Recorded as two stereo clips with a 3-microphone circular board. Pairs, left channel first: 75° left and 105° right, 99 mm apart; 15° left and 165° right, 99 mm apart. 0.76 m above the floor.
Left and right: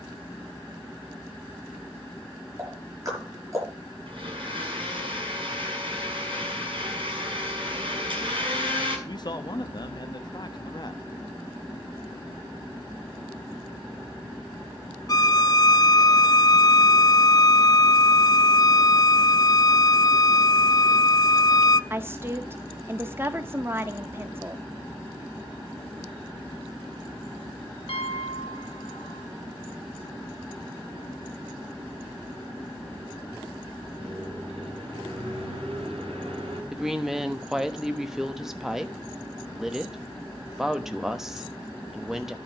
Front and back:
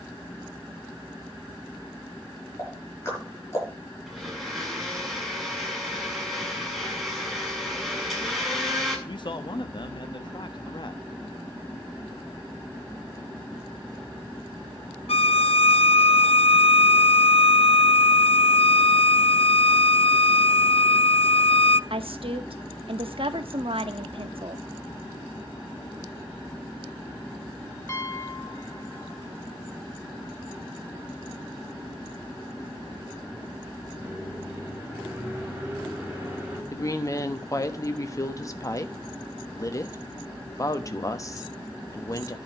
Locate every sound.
2.6 s ticking: 45° right, 6 m
4.1 s a blender: 75° right, 7.5 m
9.1 s a man speaking: 40° left, 0.7 m
15.1 s a violin: 25° left, 0.5 m
21.9 s a woman speaking: 170° right, 1.3 m
27.9 s a piano: 80° left, 1.2 m
34.0 s a microwave: 90° right, 4.5 m
36.7 s a woman speaking: 20° right, 1.1 m